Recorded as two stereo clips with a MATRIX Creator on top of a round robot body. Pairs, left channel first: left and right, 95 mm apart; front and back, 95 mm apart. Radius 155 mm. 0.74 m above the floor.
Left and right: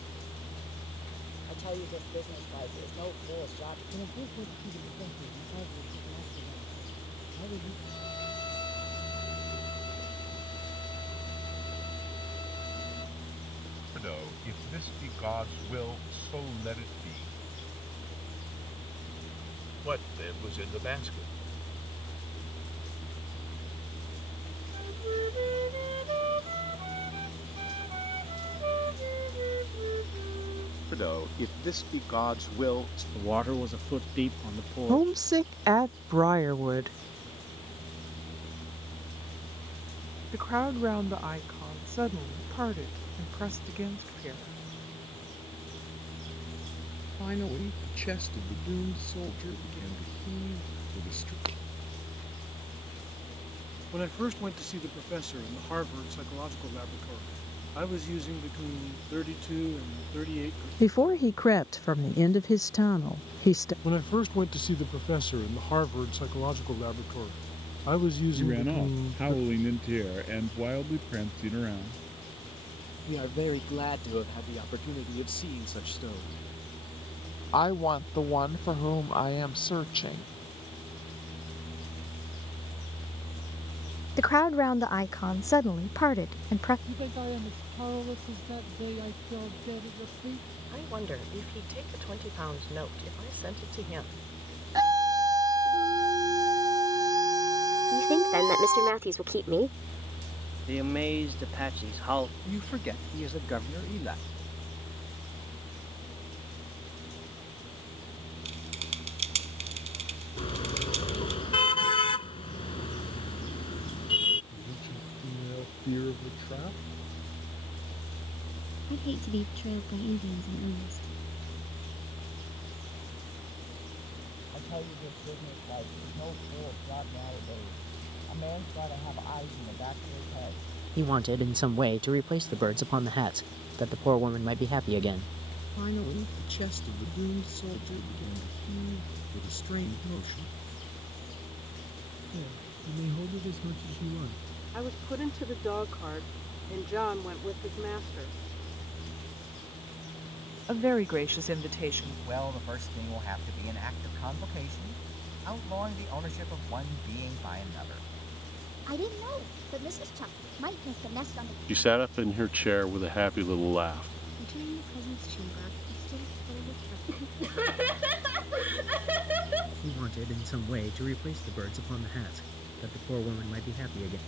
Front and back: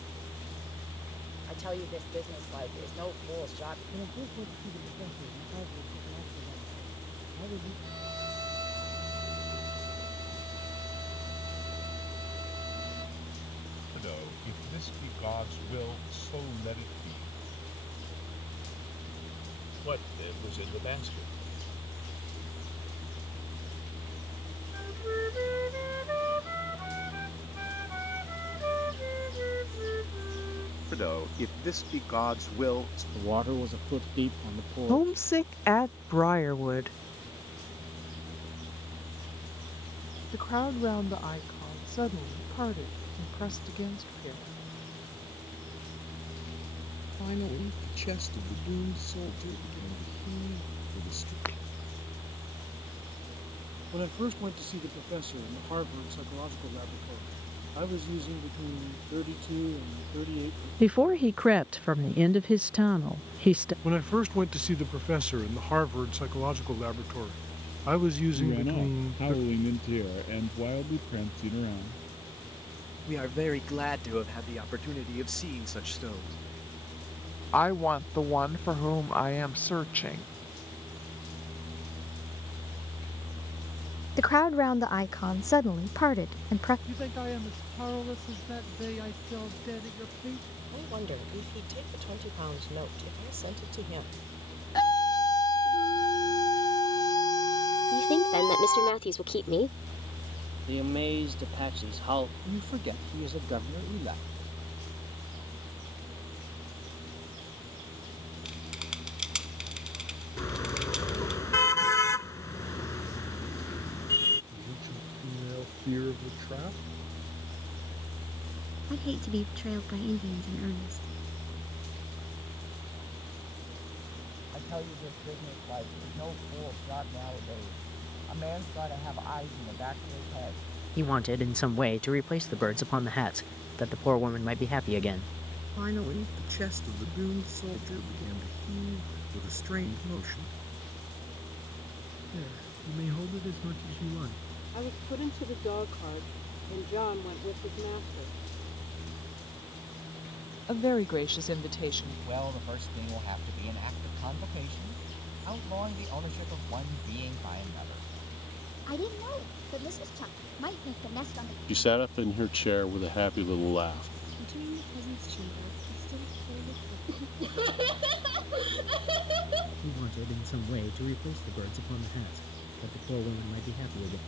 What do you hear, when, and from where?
1.5 s a woman speaking: 95° left
3.9 s a man speaking: 135° left
7.8 s a violin: 135° left
13.9 s a man speaking: 15° right
19.8 s a man speaking: 10° right
24.7 s a flute: 110° right
30.9 s a man speaking: 50° left
33.1 s a man speaking: 175° right
34.9 s a woman speaking: 55° right
40.3 s a woman speaking: 30° right
47.2 s a man speaking: 15° left
51.5 s breaking glass: 70° right
53.9 s a man speaking: 175° right
60.8 s a woman speaking: 110° left
63.8 s a man speaking: 105° left
68.3 s a man speaking: 15° right
73.1 s a man speaking: 85° left
77.5 s a woman speaking: 70° left
84.2 s a woman speaking: 45° left
86.9 s a man speaking: 90° right
90.7 s a woman speaking: 165° right
94.8 s a scream: 45° right
97.9 s a woman speaking: 25° right
100.7 s a man speaking: 165° right
102.5 s a man speaking: 165° left
108.5 s typing on a keyboard: 95° right
110.4 s a car horn: 60° left
114.5 s a man speaking: 130° left
118.9 s a woman speaking: 95° left
124.5 s a woman speaking: 110° left
131.0 s a man speaking: 75° right
135.8 s a man speaking: 115° left
142.3 s a man speaking: 105° right
144.7 s a woman speaking: 5° right
150.7 s a woman speaking: 25° right
152.2 s a man speaking: 150° right
158.9 s a woman speaking: 45° right
161.7 s a man speaking: 15° right
164.4 s a woman speaking: 170° left
167.1 s laughter: 160° right
169.8 s a man speaking: 5° right